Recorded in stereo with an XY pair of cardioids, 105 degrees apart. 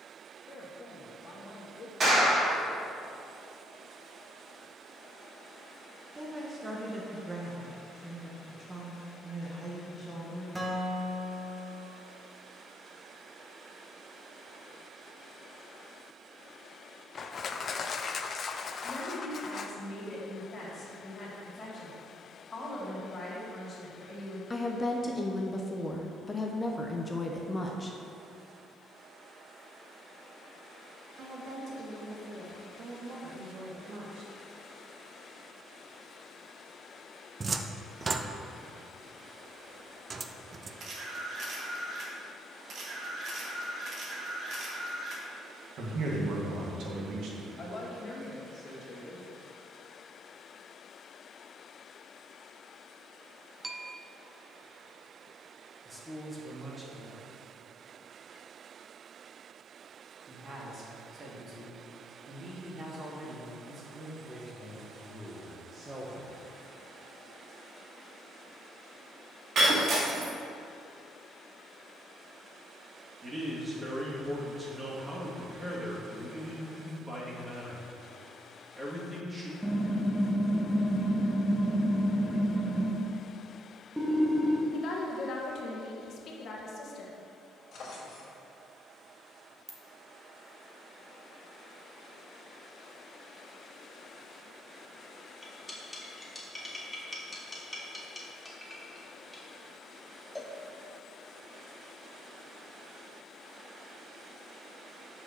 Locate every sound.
0.5 s a man speaking: 35° left, 1.6 m; by 1.9 s 40° left, 2.5 m
2.0 s a clap: 45° right, 2.5 m
6.2 s a woman speaking: 20° right, 1.4 m
10.6 s a guitar: 15° right, 1.4 m
17.1 s crushing: 45° left, 0.5 m
18.8 s a woman speaking: 25° left, 3 m
24.5 s a woman speaking: 20° left, 0.8 m
31.2 s a woman speaking: 65° right, 1.9 m
37.4 s a cupboard door: 30° right, 0.5 m
40.8 s a camera shutter: 55° right, 1.8 m
45.8 s a man speaking: 65° right, 1.8 m
47.6 s a woman speaking: 40° left, 2.5 m
53.6 s a bell: 20° right, 0.6 m
55.9 s a man speaking: 10° right, 1.9 m
60.3 s a man speaking: 40° right, 2.5 m
63.9 s a man speaking: 10° right, 1.7 m
69.5 s breaking glass: 50° right, 1.9 m
73.2 s a man speaking: 15° right, 2.5 m
79.6 s typing on a keyboard: 5° right, 1.0 m
84.7 s a woman speaking: 60° left, 1.5 m
87.7 s a drawer: 60° left, 1.8 m
89.7 s a ringtone: 15° right, 1.5 m
95.4 s cutlery clinking: 5° left, 1.9 m
100.3 s a cowbell: 10° left, 0.8 m